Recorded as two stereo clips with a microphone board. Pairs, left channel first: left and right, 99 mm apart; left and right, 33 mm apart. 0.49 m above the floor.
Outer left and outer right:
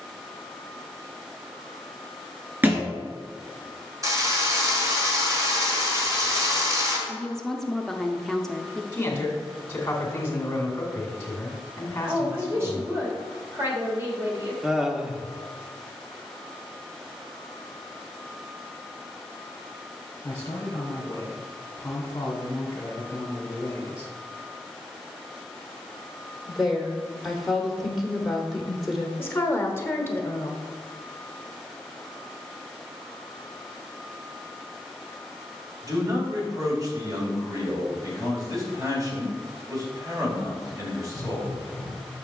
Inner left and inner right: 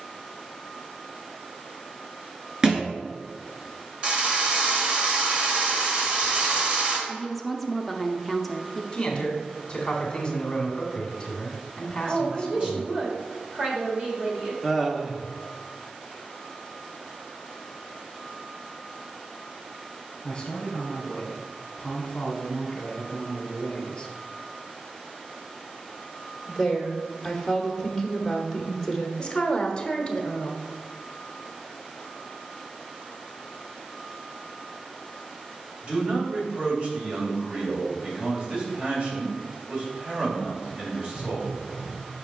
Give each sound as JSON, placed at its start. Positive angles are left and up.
{"t": 2.6, "sound": "a thud", "side_deg": -20, "distance_m": 1.5}
{"t": 4.0, "sound": "a drill", "side_deg": -35, "distance_m": 1.7}
{"t": 7.1, "sound": "a woman speaking", "side_deg": 5, "distance_m": 0.7}
{"t": 8.9, "sound": "a man speaking", "side_deg": 20, "distance_m": 2.0}
{"t": 12.1, "sound": "a woman speaking", "side_deg": -30, "distance_m": 2.0}
{"t": 14.6, "sound": "laughter", "side_deg": -5, "distance_m": 0.8}
{"t": 20.2, "sound": "a man speaking", "side_deg": 30, "distance_m": 1.5}
{"t": 26.5, "sound": "a woman speaking", "side_deg": 0, "distance_m": 1.1}
{"t": 29.2, "sound": "a woman speaking", "side_deg": 25, "distance_m": 1.1}
{"t": 35.8, "sound": "a man speaking", "side_deg": -35, "distance_m": 2.5}
{"t": 41.1, "sound": "a pop", "side_deg": -25, "distance_m": 3.5}